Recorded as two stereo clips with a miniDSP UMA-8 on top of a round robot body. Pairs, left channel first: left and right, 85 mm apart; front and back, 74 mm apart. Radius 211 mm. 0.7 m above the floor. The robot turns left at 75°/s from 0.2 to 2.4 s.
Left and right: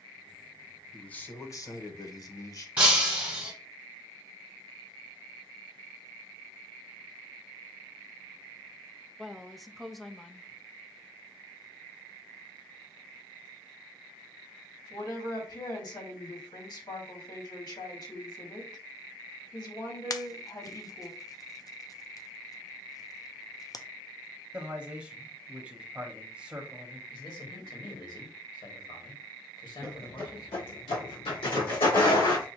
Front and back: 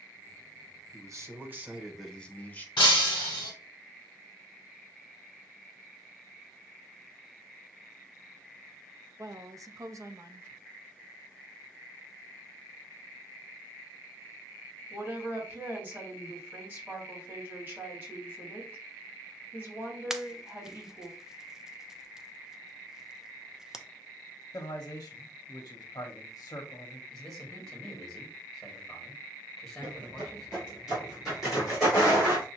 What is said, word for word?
He was so excited that his knees shook. Well, I suppose I mind. Whatever appearance had indifferent Sparklefacer tried to exhibit, his wonder had equal. Civilization, which is part of its circle of... Is this a hint to me, Lizzie? Said her father. To send for the horses?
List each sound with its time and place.
0.9 s a man speaking: 170° left, 1.1 m; by 2.7 s 60° left, 1.1 m
2.8 s breaking glass: 20° right, 0.8 m
9.2 s a woman speaking: straight behind, 0.7 m
14.9 s a woman speaking: 115° left, 2.5 m
20.1 s a pop: 105° left, 0.7 m
24.5 s a man speaking: 25° right, 1.0 m
27.1 s a man speaking: 85° left, 1.8 m
29.8 s footsteps: 165° left, 0.9 m; by 32.5 s 95° left, 3.5 m